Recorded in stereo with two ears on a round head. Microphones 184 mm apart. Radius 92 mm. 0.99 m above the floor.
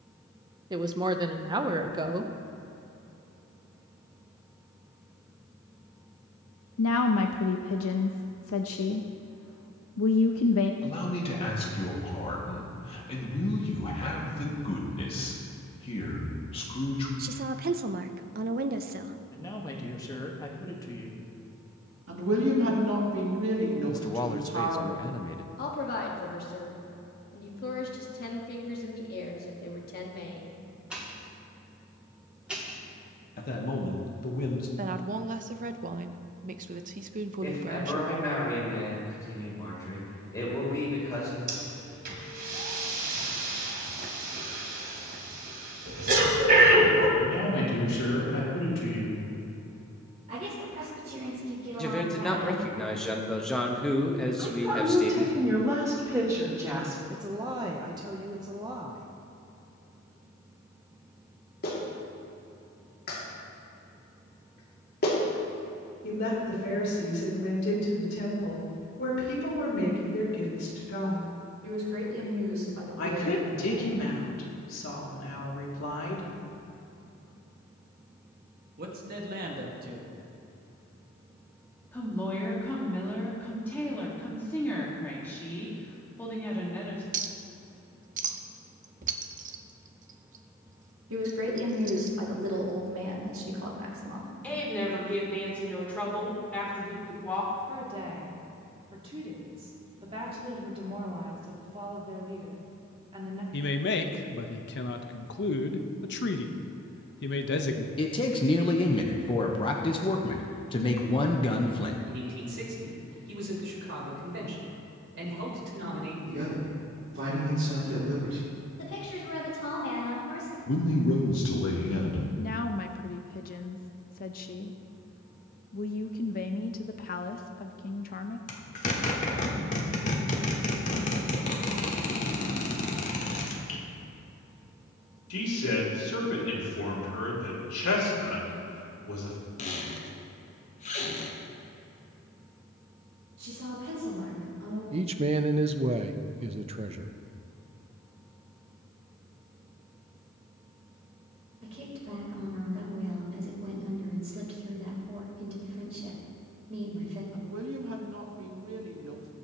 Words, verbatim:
It was more than an hour ago. "Now, my pretty pigeons," said she, "will you convey—" "Allow me to ask your pardon. Will you have the goodness—" Here Scrooge— She saw a pencil mark on a window sill. "And now, my dear sir, I put it to you." And William had not been really looked Mister Waller's face grew animated. "I'll provide for her, sir." And he flourished his ten fingers in the air as if they were ten men. At that moment the wind— Then add one glass of red wine, mixed with a teaspoonful of brown sugar. If ever we marry again, continued Marjorie, it will be because... And now, my dear sir, I put it to you. I guess the Presbyterians do get along Javert did not recognize Jean Valjean, who, as we have stated... I thought you had taken your last picture, Jasper. It's a lie. I tell you, it's a lie. He left the fair season and went into the temple, where people were making their gifts to God. He was greatly amused by the I couldn't dig him out, Solomon Owl replied. What's Ned Land up to? Come lawyer, come miller, come tailor, come singer, cranks she, holding out a net of... He was greatly amused by the little old man, as she called Maximum. Abe never give Nancy no trouble after he could walk. For a day, for two days, the bachelors were demoralized at the fall of their leader, and the next... He may make, but he cannot conclude, a treaty. He may designate... It takes nearly a minute for a practiced workman to make one gun flint. In eighteen sixty, he was at the Chicago Convention and helped to nominate the other, fighting inside at Liberty. The pictures were of a tall man on a horse and... When they rose to lay hand on... Now, my pretty pigeons, said she, will you convey me to the palace of King Charming? She said Serpent informed her that Chestnut was a... She saw a pencil mark on a... Each man in his way is a treasure. I kicked back on our gunwale as it went under and slipped through that port into the French ship. Me and my fiddle. And William had not been really looked...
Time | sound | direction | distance
0.7 | a woman speaking | 20° right (ahead or behind) | 0.6 m
6.8 | a woman speaking | 75° left (ahead or behind) | 0.6 m
10.8 | a man speaking | 30° left (ahead or behind) | 1.8 m
17.2 | a woman speaking | 45° right (ahead or behind) | 0.6 m
19.3 | a man speaking | 15° left (ahead or behind) | 1.4 m
22.1 | a woman speaking | 70° right (ahead or behind) | 2.5 m
23.9 | a man speaking | 20° left (ahead or behind) | 0.6 m
25.6 | a woman speaking | 50° left (ahead or behind) | 1.6 m
30.9 | a pop | 5° right (ahead or behind) | 2.5 m
33.4 | a man speaking | 45° left (ahead or behind) | 1.1 m
34.8 | a woman speaking | 40° right (ahead or behind) | 0.6 m
37.4 | a man speaking | 20° left (ahead or behind) | 3.5 m
41.5 | breathing | 45° right (ahead or behind) | 1.8 m
47.2 | a man speaking | 70° left (ahead or behind) | 4 m
50.3 | a woman speaking | 40° right (ahead or behind) | 4 m
51.8 | a man speaking | 5° left (ahead or behind) | 1.1 m
54.4 | a woman speaking | 15° right (ahead or behind) | 3 m
57.1 | a woman speaking | 20° right (ahead or behind) | 0.7 m
61.6 | a clap | 50° left (ahead or behind) | 2.5 m
66.0 | a woman speaking | 55° left (ahead or behind) | 3.5 m
71.6 | a woman speaking | 70° right (ahead or behind) | 4 m
73.0 | a woman speaking | 75° left (ahead or behind) | 2.5 m
78.8 | a man speaking | 45° right (ahead or behind) | 1.6 m
81.9 | a woman speaking | 10° left (ahead or behind) | 1.7 m
87.1 | a clink | 40° right (ahead or behind) | 0.7 m
91.1 | a woman speaking | 75° right (ahead or behind) | 2.5 m
94.4 | a woman speaking | 10° left (ahead or behind) | 3 m
97.7 | a woman speaking | 25° right (ahead or behind) | 2.5 m
103.5 | a man speaking | 55° left (ahead or behind) | 0.8 m
108.0 | a man speaking | 25° left (ahead or behind) | 0.8 m
112.1 | a man speaking | 65° right (ahead or behind) | 4 m
116.3 | a man speaking | 60° right (ahead or behind) | 2.5 m
118.8 | a woman speaking | 60° left (ahead or behind) | 1.8 m
120.7 | a man speaking | 70° left (ahead or behind) | 1.1 m
122.4 | a woman speaking | 45° left (ahead or behind) | 0.7 m
128.5 | a zipper | 40° left (ahead or behind) | 1.4 m
135.3 | a man speaking | 85° left | 3.5 m
139.6 | a squeak | 40° left (ahead or behind) | 1.7 m
143.4 | a woman speaking | 75° right (ahead or behind) | 4 m
144.9 | a man speaking | 30° right (ahead or behind) | 0.5 m
151.6 | a woman speaking | 35° right (ahead or behind) | 3.5 m
157.3 | a woman speaking | 75° right (ahead or behind) | 1.3 m